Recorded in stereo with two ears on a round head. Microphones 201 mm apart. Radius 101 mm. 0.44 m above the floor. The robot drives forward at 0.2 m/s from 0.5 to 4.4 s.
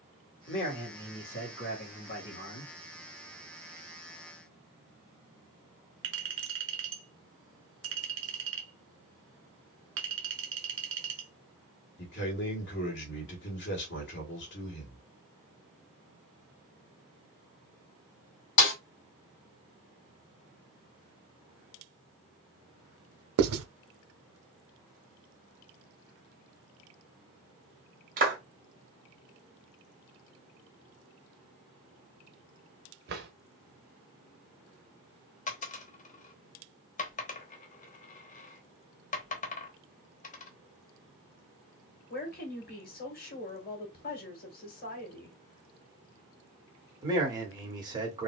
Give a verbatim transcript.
"Come here, Aunt Amy said, grabbing him by the arm. He kindly encouraged me to confess my troubles to him. Where can you be so sure of all the pleasures of society?" "Come here, Aunt Amy said,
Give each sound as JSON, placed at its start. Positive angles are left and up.
{"t": 0.5, "sound": "a man speaking", "side_deg": 40, "distance_m": 1.9}
{"t": 6.0, "sound": "a clink", "side_deg": -60, "distance_m": 1.4}
{"t": 12.0, "sound": "a man speaking", "side_deg": 50, "distance_m": 2.0}
{"t": 18.6, "sound": "a snare drum", "side_deg": 60, "distance_m": 2.5}
{"t": 23.4, "sound": "writing", "side_deg": -70, "distance_m": 0.5}
{"t": 28.2, "sound": "a clap", "side_deg": -40, "distance_m": 1.5}
{"t": 33.1, "sound": "a drawer", "side_deg": -50, "distance_m": 1.0}
{"t": 35.5, "sound": "a dropped coin", "side_deg": 35, "distance_m": 0.8}
{"t": 42.1, "sound": "a woman speaking", "side_deg": 45, "distance_m": 2.0}
{"t": 47.0, "sound": "a man speaking", "side_deg": -20, "distance_m": 1.8}